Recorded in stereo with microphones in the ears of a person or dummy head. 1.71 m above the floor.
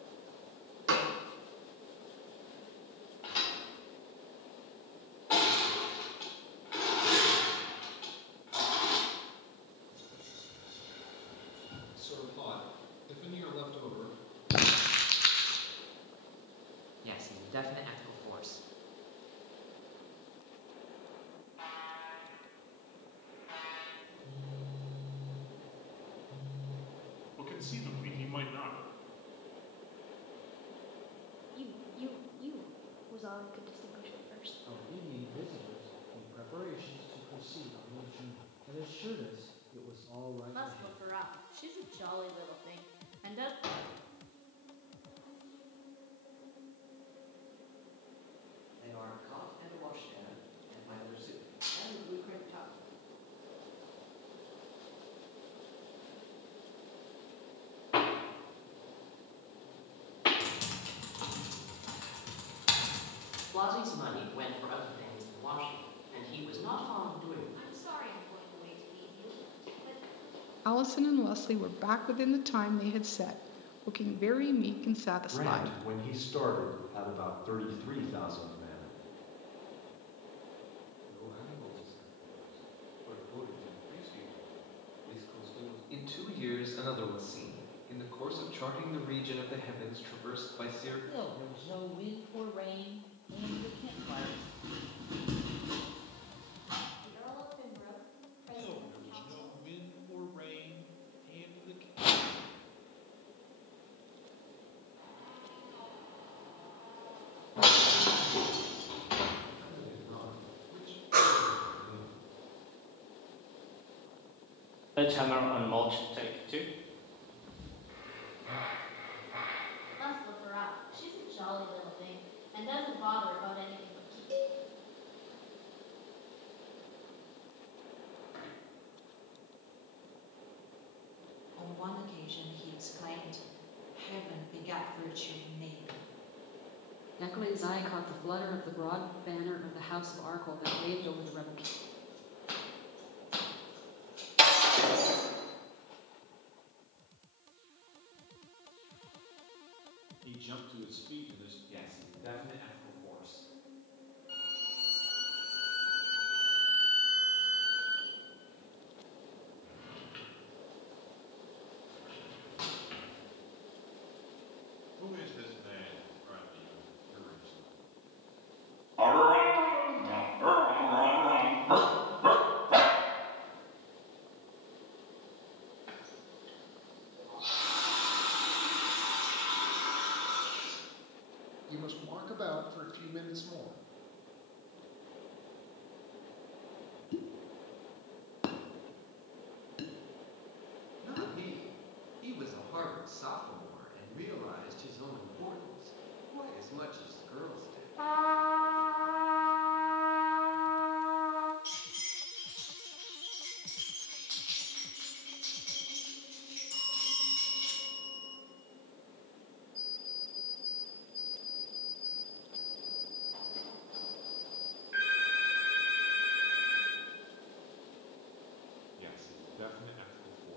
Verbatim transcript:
Sort of thought, if any are left over... Yes, he's a definite ethical force. Well, conceivably, he might not. You, you, you, Wazan could distinguish it first. Oh, we need visitors in preparations to proceed on their journey, and assured us it was all right. Let's look her up. She's a jolly little thing, and does... They are a cot and a washstand, and my other suit, and the blueprint tub. Blazi's money went for other things than washing, and he was not fond of doing it. I'm sorry I'm going away to leave you, but... Allison and Leslie were back within the time they had set, looking very meek and satisfied. Grant, when he started, had about thirty-three thousand men. No Hannibal is but according to the priest, this coastal was... In two years, another was seen. In the course of charting the region of the heavens traversed by Sir... Still, there was no wind or rain, only the campfires. The Earl of Finbrook, President of the Council... Still, there was no wind or rain, and the... Sledgehammer on mulch, take two. Let's look her up. She's a jolly little thing, and doesn't bother about anything but keeping... On one occasion, he exclaimed, "Heaven begat virtue in me." Eckling's eye caught the flutter of the broad banner of the House of Arkle that waved over the rebel camp. He jumped to his feet and his... Yes, he's a definite ethical force. Who is this man? Cried the younger furiously. You must walk about for a few minutes more. Not he. He was a Harvard sophomore and realized his own importance quite as much as the girls did. Definite ethical force.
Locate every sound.
0.9 s a gunshot: 65° right (ahead or behind), 0.8 m
3.2 s a thud: 25° left (ahead or behind), 2.5 m
5.3 s crushing: 5° left (ahead or behind), 1.8 m
9.9 s whispering: 45° left (ahead or behind), 4 m
12.0 s a man speaking: 60° left (ahead or behind), 1.7 m
14.5 s crumpling: 45° left (ahead or behind), 0.6 m
17.0 s a man speaking: 80° right, 0.9 m
21.6 s a buzzer: 25° left (ahead or behind), 2.5 m
24.0 s a phone buzzing: 20° left (ahead or behind), 3.5 m
27.4 s a man speaking: 15° left (ahead or behind), 1.7 m
31.6 s a woman speaking: 5° right (ahead or behind), 0.5 m
34.7 s a man speaking: 20° right (ahead or behind), 0.7 m
40.5 s a woman speaking: 45° right (ahead or behind), 0.6 m
43.6 s a gunshot: 65° left (ahead or behind), 1.2 m
48.8 s a man speaking: 40° right (ahead or behind), 2.5 m
51.6 s a camera shutter: 20° right (ahead or behind), 1.1 m
57.9 s hammering: 25° left (ahead or behind), 1.0 m
60.4 s typing on a keyboard: 65° left (ahead or behind), 1.6 m
63.5 s a woman speaking: 75° left (ahead or behind), 4 m
67.5 s a woman speaking: 40° right (ahead or behind), 1.2 m
69.3 s running footsteps: 50° left (ahead or behind), 3.5 m; by 70.5 s 40° left (ahead or behind), 4 m
70.7 s a woman speaking: 70° left (ahead or behind), 0.6 m
75.3 s a man speaking: 55° left (ahead or behind), 2 m
81.1 s a man speaking: 30° left (ahead or behind), 2.5 m
85.9 s a man speaking: 10° left (ahead or behind), 1.8 m
91.1 s a man speaking: 30° left (ahead or behind), 0.7 m
93.3 s writing: 25° right (ahead or behind), 1.4 m
97.0 s a woman speaking: 60° left (ahead or behind), 2.5 m
98.5 s a man speaking: 60° left (ahead or behind), 1.5 m
102.0 s a whoosh: 35° left (ahead or behind), 0.6 m
105.0 s a squeak: 20° right (ahead or behind), 2.5 m
107.6 s breaking glass: 35° left (ahead or behind), 1.2 m
109.4 s a man speaking: 75° right (ahead or behind), 2.5 m
111.1 s breathing: 45° right (ahead or behind), 0.6 m
115.0 s hammering: 5° right (ahead or behind), 0.7 m
117.9 s breathing: 20° right (ahead or behind), 1.0 m
120.0 s a woman speaking: 25° left (ahead or behind), 4.5 m
124.3 s a cowbell: 35° right (ahead or behind), 0.8 m
128.3 s a dropped coin: 60° left (ahead or behind), 3 m
131.6 s a woman speaking: 70° left (ahead or behind), 2.5 m
135.9 s a microwave: 35° left (ahead or behind), 0.5 m
137.2 s a woman speaking: 25° left (ahead or behind), 1.1 m
140.6 s scissors: 15° right (ahead or behind), 4.5 m
144.4 s breaking glass: 35° right (ahead or behind), 1.9 m
150.2 s a man speaking: 30° right (ahead or behind), 0.9 m
151.7 s a man speaking: 35° left (ahead or behind), 2 m
154.3 s a violin: 15° left (ahead or behind), 2 m
159.6 s a drawer: 5° left (ahead or behind), 2.5 m
162.6 s a snare drum: 80° left, 2 m
165.0 s a man speaking: 80° right, 1.9 m
169.0 s a dog barking: 25° right (ahead or behind), 2.5 m
175.9 s a running tap: 20° right (ahead or behind), 1.6 m
181.7 s a man speaking: 20° right (ahead or behind), 1.2 m
187.1 s a pop: 60° left (ahead or behind), 0.8 m
191.0 s a woman speaking: 90° right, 1.3 m
198.0 s a trumpet: 10° left (ahead or behind), 0.9 m
201.6 s keys jangling: 20° right (ahead or behind), 3 m
206.7 s a bell: 45° left (ahead or behind), 1.9 m
209.7 s an alarm clock: 45° right (ahead or behind), 4.5 m
214.9 s a phone ringing: 20° right (ahead or behind), 3 m
219.0 s a man speaking: 35° right (ahead or behind), 0.8 m